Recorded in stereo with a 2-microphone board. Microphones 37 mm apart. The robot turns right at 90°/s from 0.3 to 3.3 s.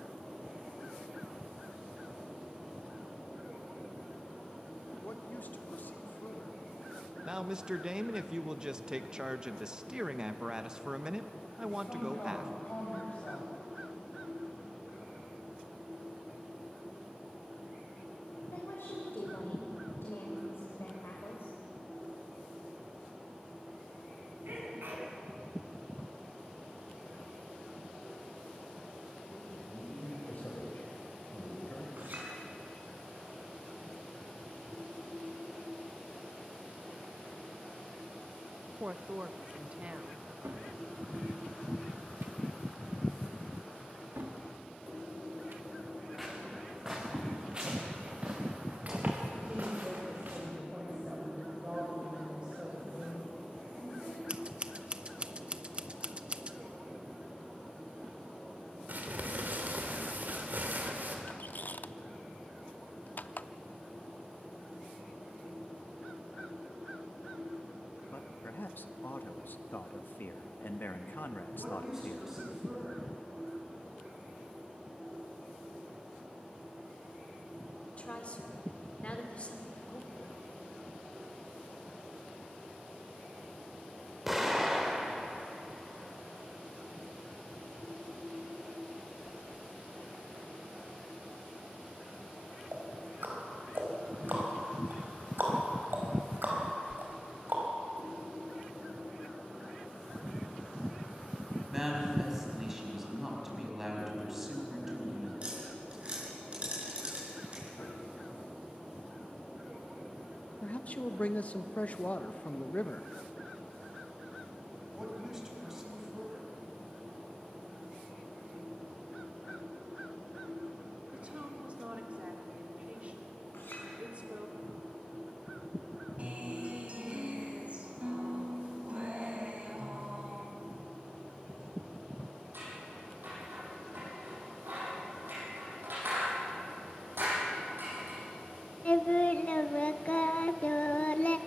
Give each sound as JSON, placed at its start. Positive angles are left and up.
{"t": 5.0, "sound": "a woman speaking", "side_deg": 60, "distance_m": 1.7}
{"t": 7.2, "sound": "a man speaking", "side_deg": -15, "distance_m": 0.7}
{"t": 11.9, "sound": "a woman speaking", "side_deg": 45, "distance_m": 4.5}
{"t": 18.5, "sound": "a woman speaking", "side_deg": 80, "distance_m": 3.0}
{"t": 24.4, "sound": "a sneeze", "side_deg": -70, "distance_m": 8.0}
{"t": 29.3, "sound": "a man speaking", "side_deg": 55, "distance_m": 4.0}
{"t": 32.0, "sound": "a clink", "side_deg": -50, "distance_m": 5.5}
{"t": 38.8, "sound": "a woman speaking", "side_deg": -35, "distance_m": 0.7}
{"t": 40.4, "sound": "a cupboard door", "side_deg": -70, "distance_m": 1.7}
{"t": 46.2, "sound": "footsteps", "side_deg": -10, "distance_m": 4.5}
{"t": 49.5, "sound": "a woman speaking", "side_deg": -25, "distance_m": 4.5}
{"t": 54.3, "sound": "scissors", "side_deg": -30, "distance_m": 0.9}
{"t": 58.9, "sound": "crumpling", "side_deg": -55, "distance_m": 3.0}
{"t": 61.3, "sound": "a squeak", "side_deg": 55, "distance_m": 0.6}
{"t": 68.1, "sound": "a man speaking", "side_deg": 60, "distance_m": 1.0}
{"t": 71.6, "sound": "a woman speaking", "side_deg": -10, "distance_m": 9.5}
{"t": 77.8, "sound": "a woman speaking", "side_deg": 40, "distance_m": 2.5}
{"t": 84.3, "sound": "an explosion", "side_deg": -10, "distance_m": 3.0}
{"t": 89.2, "sound": "a whoosh", "side_deg": -5, "distance_m": 10.0}
{"t": 92.7, "sound": "ticking", "side_deg": -60, "distance_m": 4.5}
{"t": 96.9, "sound": "a whoosh", "side_deg": 20, "distance_m": 0.7}
{"t": 101.7, "sound": "a woman speaking", "side_deg": -15, "distance_m": 5.0}
{"t": 105.4, "sound": "tapping", "side_deg": -35, "distance_m": 7.0}
{"t": 107.8, "sound": "a piano", "side_deg": 70, "distance_m": 9.5}
{"t": 110.6, "sound": "a man speaking", "side_deg": 45, "distance_m": 0.7}
{"t": 114.9, "sound": "a woman speaking", "side_deg": -15, "distance_m": 4.5}
{"t": 121.1, "sound": "a woman speaking", "side_deg": -40, "distance_m": 2.5}
{"t": 123.5, "sound": "a clink", "side_deg": 65, "distance_m": 6.0}
{"t": 126.2, "sound": "a guitar", "side_deg": -35, "distance_m": 3.5}
{"t": 132.5, "sound": "scissors", "side_deg": -70, "distance_m": 8.5}
{"t": 138.8, "sound": "singing", "side_deg": 40, "distance_m": 0.7}